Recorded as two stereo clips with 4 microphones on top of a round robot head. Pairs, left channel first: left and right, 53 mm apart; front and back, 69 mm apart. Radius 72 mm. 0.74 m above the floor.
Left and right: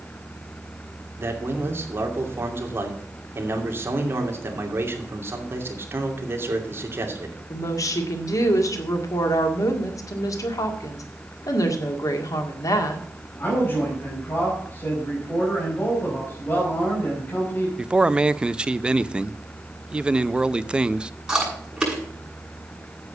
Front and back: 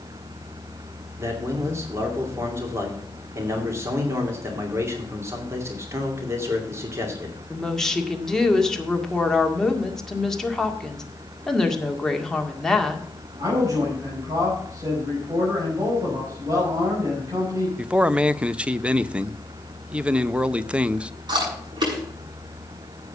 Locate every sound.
1.2 s a man speaking: 135° right, 2.5 m
7.5 s a woman speaking: 80° left, 2.0 m
13.4 s a man speaking: 135° left, 5 m
17.8 s a man speaking: 135° right, 0.5 m
21.3 s chewing: 165° right, 7.5 m